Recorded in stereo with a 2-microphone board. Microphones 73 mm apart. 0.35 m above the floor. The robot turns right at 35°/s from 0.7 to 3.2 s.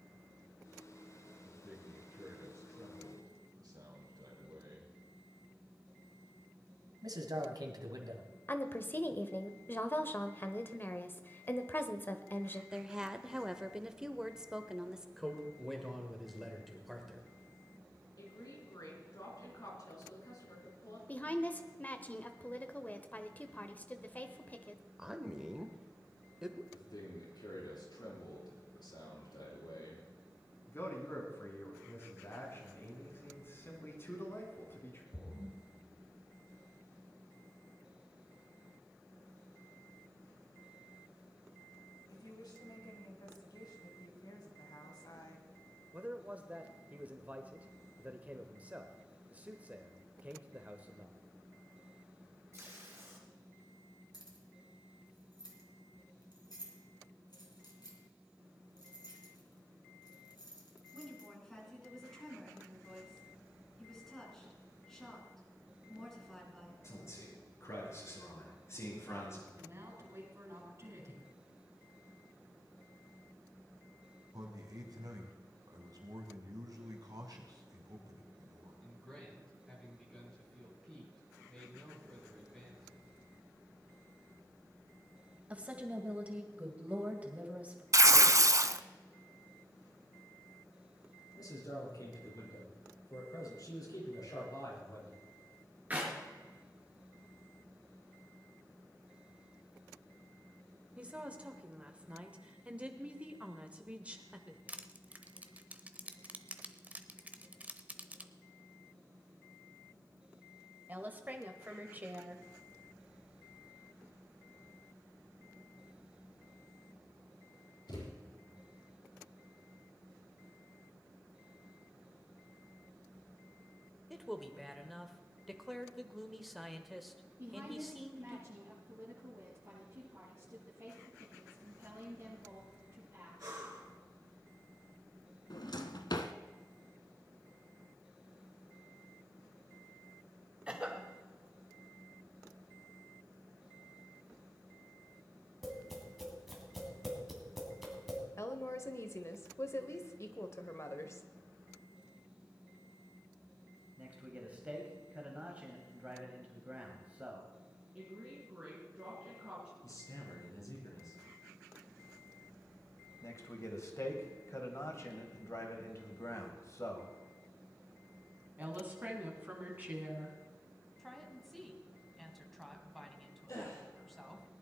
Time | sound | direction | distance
1.4 | a man speaking | 170° right | 2.5 m
7.0 | a man speaking | 65° right (ahead or behind) | 1.9 m
8.5 | a woman speaking | 30° left (ahead or behind) | 0.9 m
12.7 | a woman speaking | 10° right (ahead or behind) | 0.9 m
15.2 | a man speaking | centre (ahead or behind) | 1.6 m
18.2 | a woman speaking | 60° left (ahead or behind) | 4.5 m
21.1 | a woman speaking | 20° left (ahead or behind) | 1.0 m
25.0 | a man speaking | 10° right (ahead or behind) | 0.9 m
26.7 | a man speaking | 80° left | 5.5 m
30.7 | a man speaking | 35° left (ahead or behind) | 4 m
35.1 | a splash | 40° left (ahead or behind) | 4.5 m
42.1 | a woman speaking | 70° left (ahead or behind) | 3 m
45.9 | a man speaking | 20° right (ahead or behind) | 1.0 m
52.5 | tape being pulled | 40° right (ahead or behind) | 7 m
54.1 | keys jangling | 75° left (ahead or behind) | 3 m
60.9 | a woman speaking | 5° left (ahead or behind) | 4 m
66.8 | a man speaking | 40° left (ahead or behind) | 5.5 m
69.6 | a woman speaking | 45° right (ahead or behind) | 4 m
74.3 | a man speaking | 65° right (ahead or behind) | 2.5 m
78.8 | a man speaking | 5° left (ahead or behind) | 7 m
85.5 | a woman speaking | 20° right (ahead or behind) | 2 m
87.9 | tearing paper | 50° right (ahead or behind) | 0.6 m
91.3 | a man speaking | 60° left (ahead or behind) | 6 m
95.9 | a clap | 20° right (ahead or behind) | 4 m
101.0 | a woman speaking | 20° right (ahead or behind) | 1.2 m
104.7 | crushing | 20° right (ahead or behind) | 0.8 m
110.9 | a woman speaking | 25° right (ahead or behind) | 1.4 m
117.9 | a thud | 85° left | 6 m
124.1 | a man speaking | centre (ahead or behind) | 1.1 m
127.4 | a woman speaking | 30° right (ahead or behind) | 7.5 m
133.4 | breathing | 55° right (ahead or behind) | 3 m
135.5 | a drawer | 75° left (ahead or behind) | 0.8 m
140.7 | a cough | 15° right (ahead or behind) | 1.8 m
145.6 | tapping | centre (ahead or behind) | 3 m
148.4 | a woman speaking | 40° left (ahead or behind) | 1.1 m
154.0 | a man speaking | 20° right (ahead or behind) | 2.0 m
157.9 | a woman speaking | 15° right (ahead or behind) | 3 m
159.8 | a man speaking | 55° left (ahead or behind) | 5 m
163.2 | a man speaking | 45° left (ahead or behind) | 2 m
168.6 | a woman speaking | 25° right (ahead or behind) | 3 m
171.0 | a woman speaking | centre (ahead or behind) | 2 m
173.5 | a gasp | 50° left (ahead or behind) | 4 m